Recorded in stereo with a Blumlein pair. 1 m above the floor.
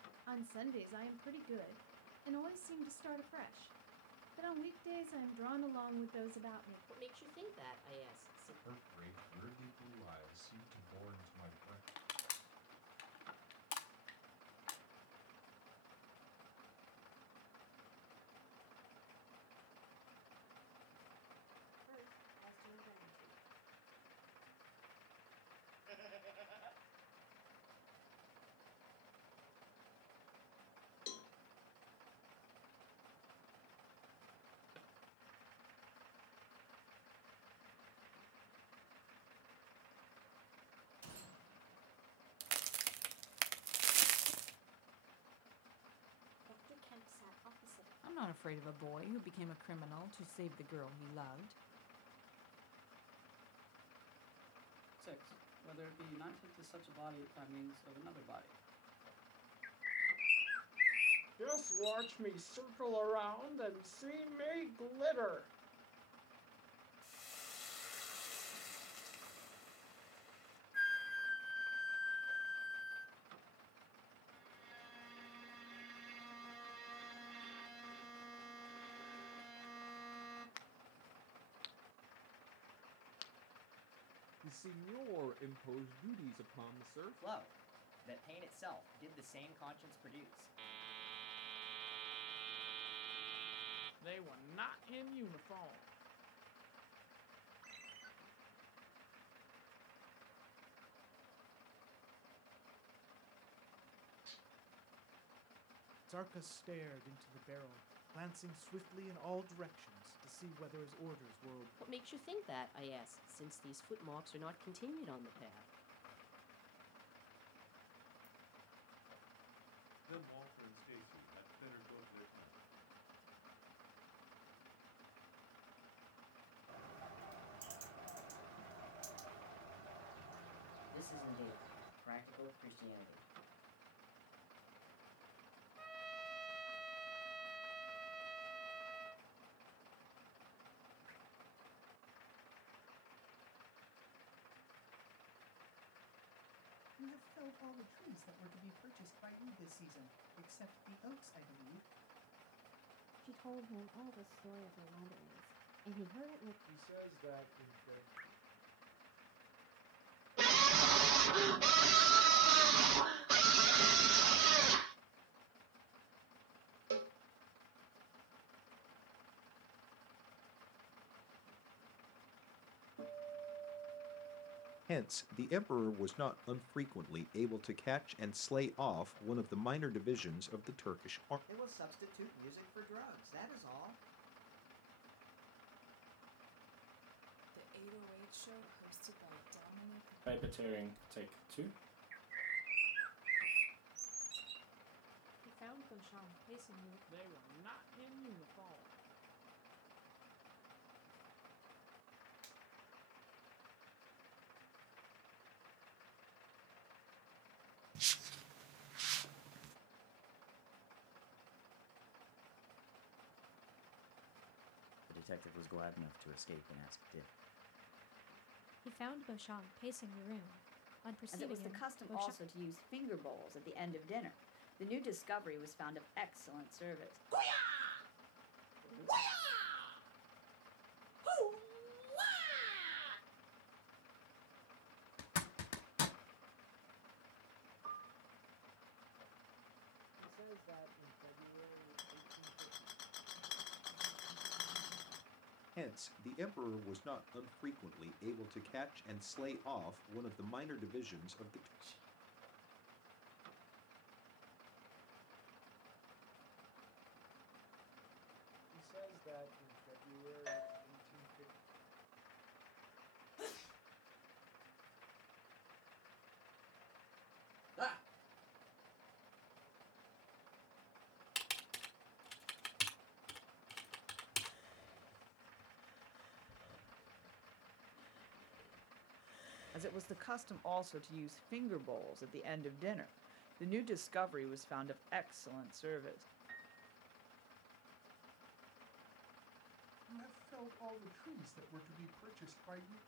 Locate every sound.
0.3 s a woman speaking: 60° right, 0.9 m
6.9 s a woman speaking: 15° right, 2 m
8.6 s a man speaking: 60° right, 2.5 m
11.9 s crushing: 50° left, 0.9 m
21.9 s a woman speaking: 60° right, 1.9 m
25.9 s laughter: 45° right, 1.6 m
31.1 s a cowbell: 50° left, 0.8 m
34.8 s a drawer: 10° right, 1.7 m
41.0 s a gunshot: 65° right, 2.5 m
42.4 s a crack: 45° right, 0.7 m
46.5 s a woman speaking: 50° right, 1.9 m
48.0 s a woman speaking: 45° left, 0.5 m
55.0 s a man speaking: 10° right, 2 m
59.6 s a bird: 15° left, 0.8 m
61.4 s a woman speaking: 5° right, 1.8 m
67.0 s frying: 25° left, 1.4 m
70.7 s a flute: straight ahead, 0.7 m
74.3 s a violin: 25° right, 1.6 m
80.6 s a crack: 50° left, 0.5 m
84.4 s a man speaking: 50° right, 0.5 m
87.2 s a man speaking: 15° left, 1.5 m
90.6 s a buzzer: 35° right, 0.5 m
94.0 s a woman speaking: 45° left, 0.7 m
97.6 s a ringtone: 40° right, 2 m
104.2 s dishes clattering: 70° right, 2.5 m
106.1 s a man speaking: 20° right, 0.9 m
111.8 s a woman speaking: 20° left, 0.8 m
118.2 s a ringtone: 65° right, 2.5 m
120.1 s a man speaking: 70° left, 0.9 m
126.7 s a bird: 60° right, 2 m
130.9 s a man speaking: 70° left, 1.3 m
135.8 s a trumpet: 10° right, 2.5 m
141.1 s dripping: 70° right, 2.5 m
147.0 s a man speaking: 50° left, 1.3 m
153.2 s a woman speaking: 15° right, 1.0 m
156.7 s a man speaking: 65° right, 1.0 m
158.2 s dripping: 10° left, 1.7 m
160.4 s a scream: 40° right, 1.6 m
166.9 s a cowbell: 65° right, 1.1 m
173.0 s a guitar: 70° right, 2 m
174.9 s a man speaking: 25° left, 0.6 m
181.5 s a man speaking: 65° right, 1.1 m
187.5 s a woman speaking: 65° right, 1.0 m
190.3 s tearing paper: 40° right, 1.7 m
192.1 s a bird: 40° right, 1.5 m
195.4 s a woman speaking: 25° left, 1.1 m
197.1 s a woman speaking: 30° right, 0.7 m
202.4 s a finger snap: 60° right, 1.7 m
207.9 s a whoosh: 40° right, 0.5 m
215.1 s a man speaking: 60° left, 0.5 m
218.8 s a woman speaking: 25° left, 0.5 m
221.3 s a woman speaking: 35° left, 1.0 m
227.3 s a shout: 60° right, 1.3 m
235.2 s a zipper: 55° left, 0.9 m
237.8 s a piano: 40° right, 1.7 m
240.2 s a man speaking: 65° right, 0.7 m
242.0 s a rattle: 40° left, 0.6 m
245.8 s a man speaking: 10° left, 1.1 m
251.8 s whispering: 40° right, 2.0 m
258.7 s a man speaking: 5° left, 1.6 m
260.5 s a doorbell: 5° right, 1.9 m
263.4 s a sneeze: 35° left, 1.0 m
267.8 s a shout: 20° right, 1.5 m
271.4 s typing on a keyboard: 10° left, 1.4 m
274.5 s whispering: 25° left, 1.3 m
279.7 s a woman speaking: 35° right, 0.6 m
286.5 s a piano: 10° right, 2.5 m
290.1 s a man speaking: 10° right, 2.5 m